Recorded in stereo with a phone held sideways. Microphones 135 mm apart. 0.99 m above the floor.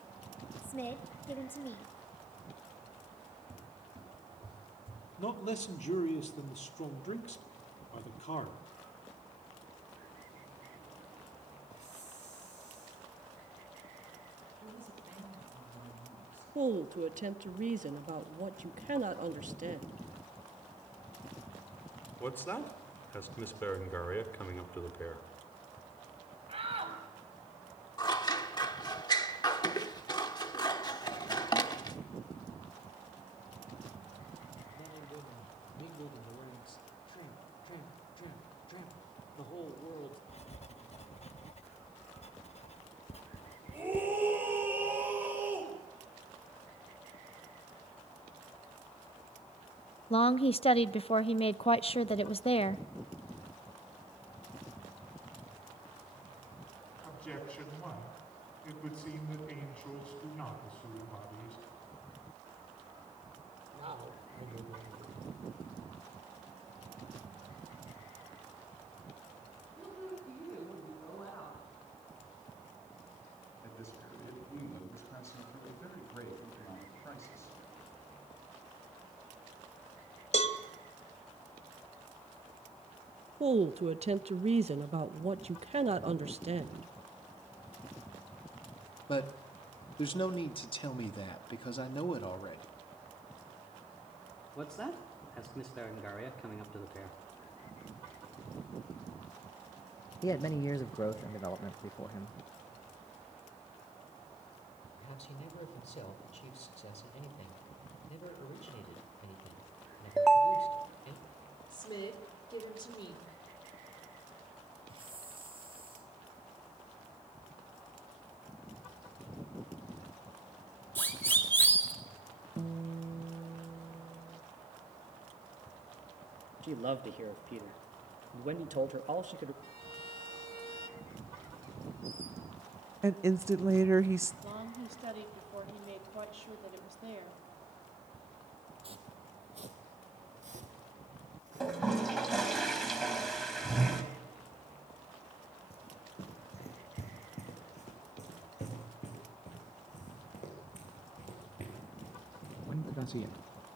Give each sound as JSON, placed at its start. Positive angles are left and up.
{"t": 0.6, "sound": "a woman speaking", "side_deg": 15, "distance_m": 1.8}
{"t": 3.5, "sound": "a cupboard door", "side_deg": -40, "distance_m": 3.5}
{"t": 5.2, "sound": "a man speaking", "side_deg": 60, "distance_m": 2.0}
{"t": 11.7, "sound": "a hiss", "side_deg": 65, "distance_m": 8.5}
{"t": 14.6, "sound": "a woman speaking", "side_deg": -15, "distance_m": 9.0}
{"t": 16.6, "sound": "a woman speaking", "side_deg": -75, "distance_m": 1.2}
{"t": 22.2, "sound": "a man speaking", "side_deg": 15, "distance_m": 2.5}
{"t": 26.5, "sound": "a shout", "side_deg": -45, "distance_m": 5.5}
{"t": 28.0, "sound": "scissors", "side_deg": 30, "distance_m": 1.2}
{"t": 34.7, "sound": "a man speaking", "side_deg": 40, "distance_m": 3.0}
{"t": 40.3, "sound": "writing", "side_deg": 55, "distance_m": 0.8}
{"t": 43.7, "sound": "a scream", "side_deg": -15, "distance_m": 5.5}
{"t": 50.1, "sound": "a woman speaking", "side_deg": 50, "distance_m": 0.6}
{"t": 57.0, "sound": "a man speaking", "side_deg": 10, "distance_m": 8.5}
{"t": 63.7, "sound": "a man speaking", "side_deg": -50, "distance_m": 3.0}
{"t": 69.8, "sound": "a woman speaking", "side_deg": 10, "distance_m": 9.0}
{"t": 73.6, "sound": "a man speaking", "side_deg": 20, "distance_m": 6.5}
{"t": 80.3, "sound": "a cowbell", "side_deg": 55, "distance_m": 1.5}
{"t": 83.4, "sound": "a woman speaking", "side_deg": -55, "distance_m": 0.7}
{"t": 89.1, "sound": "a man speaking", "side_deg": 40, "distance_m": 1.5}
{"t": 94.5, "sound": "a man speaking", "side_deg": 5, "distance_m": 2.0}
{"t": 100.2, "sound": "a man speaking", "side_deg": 25, "distance_m": 0.6}
{"t": 105.0, "sound": "a man speaking", "side_deg": 55, "distance_m": 3.0}
{"t": 110.2, "sound": "a ringtone", "side_deg": 0, "distance_m": 0.6}
{"t": 111.7, "sound": "a woman speaking", "side_deg": 35, "distance_m": 3.0}
{"t": 114.9, "sound": "a hiss", "side_deg": -40, "distance_m": 4.0}
{"t": 121.0, "sound": "a siren", "side_deg": 15, "distance_m": 2.5}
{"t": 122.6, "sound": "a guitar", "side_deg": -20, "distance_m": 1.3}
{"t": 126.6, "sound": "a man speaking", "side_deg": -70, "distance_m": 1.4}
{"t": 129.6, "sound": "a violin", "side_deg": 45, "distance_m": 1.9}
{"t": 131.0, "sound": "a squeak", "side_deg": -25, "distance_m": 3.0}
{"t": 133.0, "sound": "a woman speaking", "side_deg": -20, "distance_m": 0.6}
{"t": 134.4, "sound": "a woman speaking", "side_deg": -55, "distance_m": 2.0}
{"t": 138.8, "sound": "footsteps", "side_deg": -45, "distance_m": 2.0}
{"t": 141.6, "sound": "a toilet flushing", "side_deg": 0, "distance_m": 4.0}
{"t": 145.7, "sound": "running footsteps", "side_deg": 45, "distance_m": 3.0}
{"t": 152.7, "sound": "a man speaking", "side_deg": 35, "distance_m": 0.9}